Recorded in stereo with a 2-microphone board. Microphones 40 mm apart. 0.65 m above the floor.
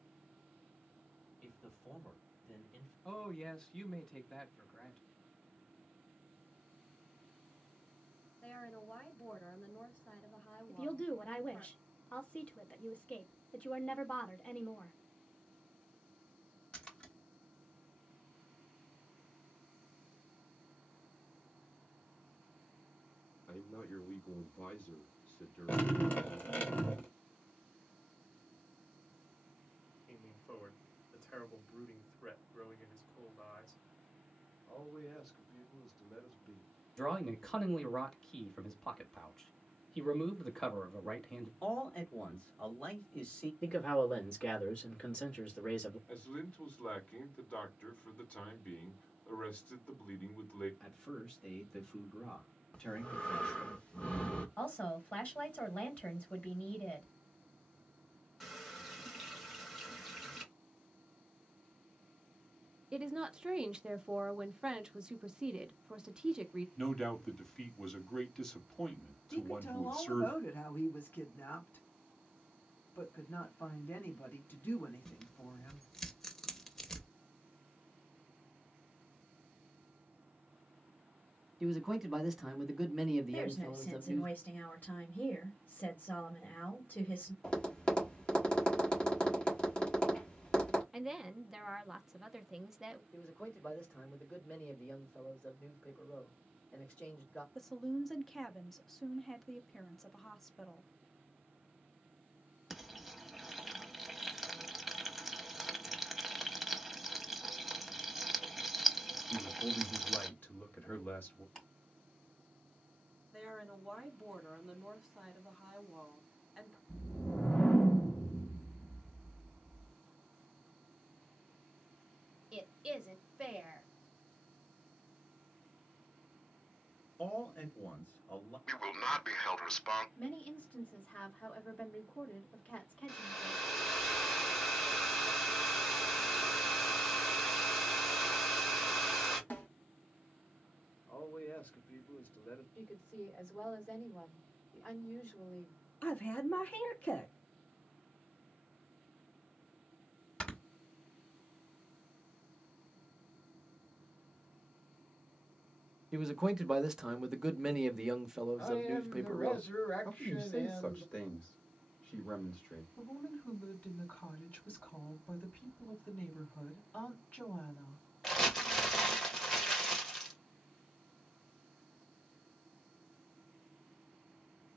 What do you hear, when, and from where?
1.4 s a man speaking: 25° left (ahead or behind), 3 m
3.0 s a man speaking: 20° left (ahead or behind), 0.7 m
8.4 s a woman speaking: 45° left (ahead or behind), 2.5 m
10.7 s a woman speaking: 35° left (ahead or behind), 0.9 m
16.7 s a splash: 25° left (ahead or behind), 1.1 m
23.5 s a man speaking: 30° left (ahead or behind), 1.0 m
25.7 s dripping: 45° left (ahead or behind), 1.4 m
30.1 s a man speaking: 25° left (ahead or behind), 2.5 m
34.6 s a man speaking: 5° left (ahead or behind), 2 m
37.0 s a man speaking: 10° left (ahead or behind), 1.1 m
41.6 s a man speaking: 30° left (ahead or behind), 1.7 m
43.6 s a man speaking: 30° left (ahead or behind), 1.1 m
46.1 s a man speaking: 35° left (ahead or behind), 1.6 m
50.8 s a man speaking: 15° left (ahead or behind), 1.2 m
52.7 s breathing: 30° left (ahead or behind), 0.8 m
54.6 s a woman speaking: 35° left (ahead or behind), 2.5 m
58.4 s a running tap: 5° left (ahead or behind), 1.8 m
62.9 s a woman speaking: 20° right (ahead or behind), 0.6 m
66.8 s a man speaking: 10° left (ahead or behind), 1.2 m
69.3 s a woman speaking: 60° left (ahead or behind), 1.2 m
75.0 s tearing paper: 10° left (ahead or behind), 0.7 m
81.6 s a man speaking: 5° right (ahead or behind), 1.0 m
83.3 s a woman speaking: 50° left (ahead or behind), 1.5 m
87.4 s tapping: 25° left (ahead or behind), 1.7 m
90.9 s a woman speaking: 5° right (ahead or behind), 0.5 m
93.1 s a man speaking: 30° left (ahead or behind), 1.9 m
97.5 s a woman speaking: 5° left (ahead or behind), 0.6 m
102.7 s frying: 5° right (ahead or behind), 0.8 m
109.3 s a man speaking: 50° left (ahead or behind), 1.3 m
111.5 s ticking: 20° left (ahead or behind), 2.5 m
113.3 s a woman speaking: centre (ahead or behind), 1.5 m
116.9 s a whoosh: 30° left (ahead or behind), 0.6 m
122.5 s a woman speaking: 20° right (ahead or behind), 1.0 m
127.2 s a man speaking: 45° left (ahead or behind), 2 m
128.7 s a man speaking: 15° left (ahead or behind), 0.5 m
130.2 s a woman speaking: 35° left (ahead or behind), 1.5 m
133.1 s a hair dryer: 15° left (ahead or behind), 2.5 m
139.5 s a snare drum: 50° left (ahead or behind), 1.8 m
141.1 s a man speaking: 50° left (ahead or behind), 0.9 m
142.8 s a woman speaking: 30° left (ahead or behind), 2.5 m
146.0 s a woman speaking: 40° left (ahead or behind), 1.0 m
150.4 s snoring: 30° left (ahead or behind), 1.2 m
156.1 s a man speaking: 15° right (ahead or behind), 0.6 m
158.6 s a man speaking: 40° left (ahead or behind), 1.6 m
160.0 s a man speaking: 30° left (ahead or behind), 2 m
163.0 s a woman speaking: 45° left (ahead or behind), 2 m
168.2 s crumpling: 10° left (ahead or behind), 1.5 m